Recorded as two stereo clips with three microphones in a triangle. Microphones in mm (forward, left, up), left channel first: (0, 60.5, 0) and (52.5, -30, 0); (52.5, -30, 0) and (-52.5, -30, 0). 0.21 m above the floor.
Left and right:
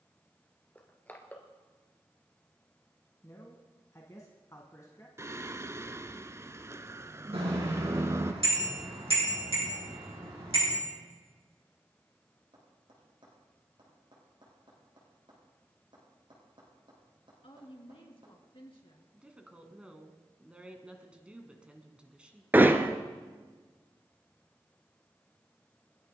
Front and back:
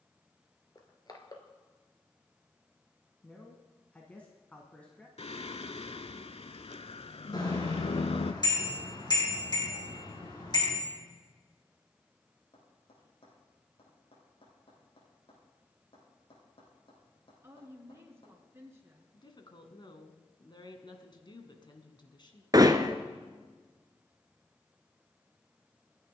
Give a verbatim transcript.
No, I guess I'll first stretch. Oh, you may as well finish that. Difficult, no. There ain't nothing to do but tending to the sheep.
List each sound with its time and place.
0.8 s crushing: 45° left, 2 m
3.2 s a man speaking: 70° left, 1.6 m
5.2 s singing: 5° left, 0.6 m
7.3 s a bicycle bell: 45° right, 6 m
12.5 s tapping: 25° right, 7 m
17.4 s a woman speaking: 120° left, 3 m
19.1 s a woman speaking: 15° left, 2.0 m
22.5 s hammering: 130° right, 1.0 m